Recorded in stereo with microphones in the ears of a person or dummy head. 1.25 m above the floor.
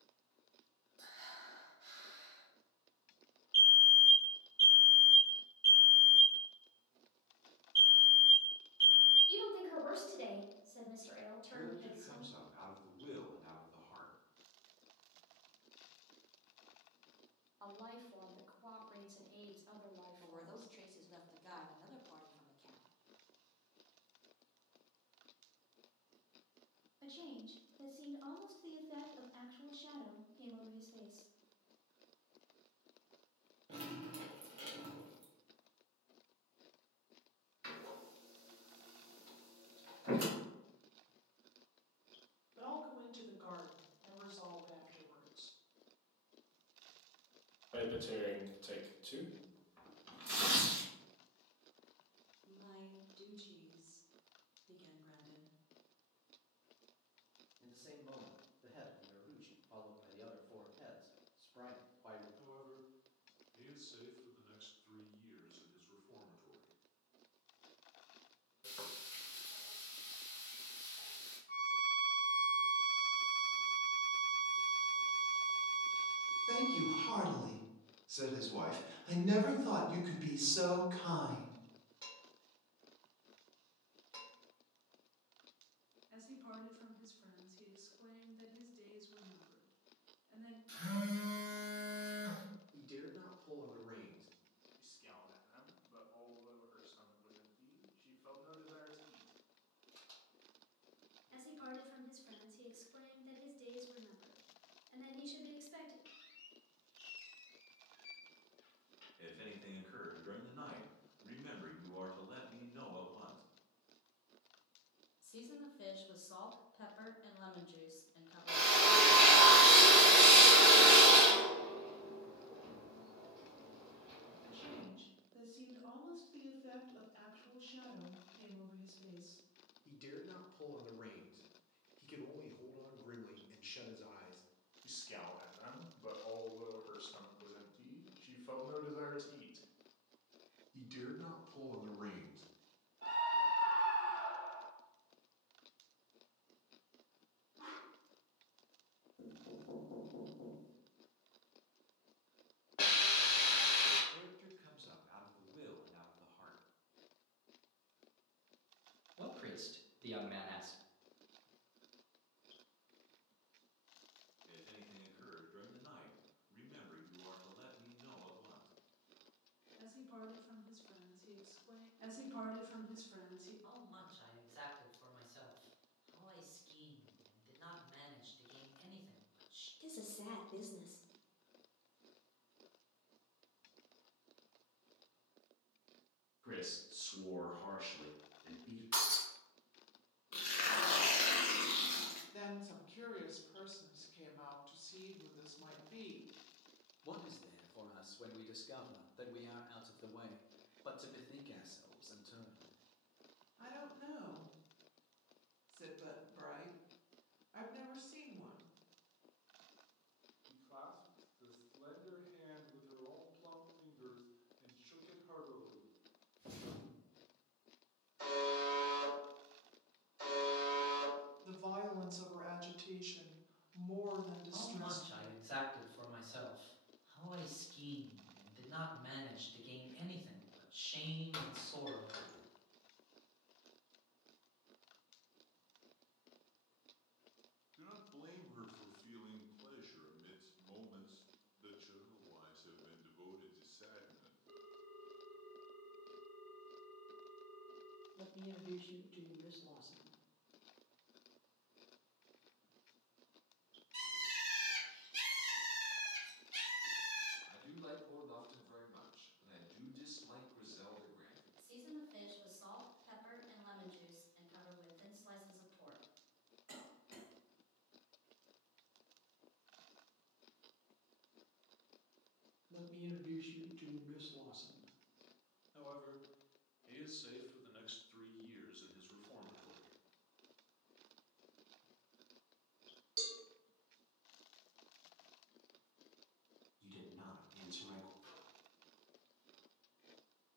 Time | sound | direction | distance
1.0 | breathing | 65° right (ahead or behind) | 1.0 m
3.5 | a fire alarm | 20° right (ahead or behind) | 2.0 m
9.3 | a woman speaking | 50° right (ahead or behind) | 1.8 m
11.5 | a man speaking | 50° right (ahead or behind) | 1.5 m
17.6 | a woman speaking | 20° right (ahead or behind) | 0.6 m
20.2 | a woman speaking | centre (ahead or behind) | 0.5 m
27.0 | a woman speaking | 20° right (ahead or behind) | 0.7 m
33.7 | dripping | 30° right (ahead or behind) | 0.8 m
37.6 | a door slam | 55° right (ahead or behind) | 1.9 m
42.6 | a woman speaking | 25° right (ahead or behind) | 1.2 m
47.7 | tearing paper | 15° right (ahead or behind) | 1.0 m
52.4 | a woman speaking | 60° right (ahead or behind) | 1.9 m
57.6 | a man speaking | 10° right (ahead or behind) | 0.7 m
62.4 | a man speaking | 40° right (ahead or behind) | 1.5 m
68.6 | frying | 20° left (ahead or behind) | 0.8 m
71.5 | a violin | 45° right (ahead or behind) | 1.8 m
76.5 | a man speaking | 45° right (ahead or behind) | 1.2 m
82.0 | dishes clattering | 25° right (ahead or behind) | 1.6 m
86.1 | a woman speaking | 65° right (ahead or behind) | 1.1 m
90.7 | a phone buzzing | 50° right (ahead or behind) | 1.7 m
92.7 | a man speaking | 20° right (ahead or behind) | 1.4 m
94.8 | a man speaking | centre (ahead or behind) | 1.4 m
99.9 | a crack | 40° right (ahead or behind) | 1.5 m
101.3 | a woman speaking | 75° right (ahead or behind) | 1.0 m
106.0 | a squeak | 65° left (ahead or behind) | 0.6 m
109.2 | a man speaking | 55° right (ahead or behind) | 1.1 m
115.2 | a woman speaking | 75° left (ahead or behind) | 0.5 m
118.5 | a drill | 25° right (ahead or behind) | 1.2 m
124.4 | a woman speaking | 40° right (ahead or behind) | 1.7 m
129.8 | a man speaking | 40° left (ahead or behind) | 0.6 m
134.8 | a man speaking | 25° left (ahead or behind) | 0.9 m
140.7 | a man speaking | 55° right (ahead or behind) | 1.2 m
143.0 | a scream | 40° right (ahead or behind) | 1.8 m
147.6 | a whoosh | 15° right (ahead or behind) | 0.9 m
149.2 | knocking | 80° left | 0.6 m
152.8 | a hiss | 55° left (ahead or behind) | 0.9 m
154.1 | a man speaking | 50° right (ahead or behind) | 0.7 m
159.2 | a man speaking | 70° right (ahead or behind) | 1.2 m
164.5 | a man speaking | 80° right | 1.3 m
169.8 | a woman speaking | 75° right (ahead or behind) | 1.6 m
172.0 | a woman speaking | 40° right (ahead or behind) | 0.7 m
173.6 | a man speaking | 65° right (ahead or behind) | 1.8 m
179.8 | a woman speaking | 45° left (ahead or behind) | 0.6 m
186.4 | a man speaking | 65° right (ahead or behind) | 0.9 m
188.9 | breaking glass | 10° right (ahead or behind) | 1.7 m
190.3 | tearing paper | 45° left (ahead or behind) | 0.5 m
192.3 | a woman speaking | 30° left (ahead or behind) | 0.6 m
197.0 | a man speaking | 30° left (ahead or behind) | 0.6 m
203.6 | a woman speaking | 40° right (ahead or behind) | 0.7 m
210.5 | a man speaking | 30° right (ahead or behind) | 1.2 m
216.4 | a thud | 40° right (ahead or behind) | 0.9 m
218.2 | a buzzer | 55° right (ahead or behind) | 1.9 m
221.4 | a woman speaking | 45° right (ahead or behind) | 1.0 m
224.5 | a man speaking | 40° right (ahead or behind) | 1.7 m
231.3 | a squeak | 50° left (ahead or behind) | 1.0 m
237.8 | a man speaking | 30° right (ahead or behind) | 0.5 m
244.5 | a ringtone | 5° right (ahead or behind) | 1.7 m
248.2 | a man speaking | 55° right (ahead or behind) | 1.2 m
253.9 | a bird | 35° right (ahead or behind) | 1.3 m
257.5 | a man speaking | 65° right (ahead or behind) | 1.2 m
261.6 | a woman speaking | 55° right (ahead or behind) | 1.9 m
266.7 | a cough | 80° right | 1.4 m
272.7 | a man speaking | 35° right (ahead or behind) | 0.6 m
275.7 | a man speaking | 10° left (ahead or behind) | 0.8 m
283.2 | a cowbell | 50° right (ahead or behind) | 0.5 m
286.8 | a woman speaking | 35° right (ahead or behind) | 1.8 m
288.2 | a microwave | 50° right (ahead or behind) | 1.7 m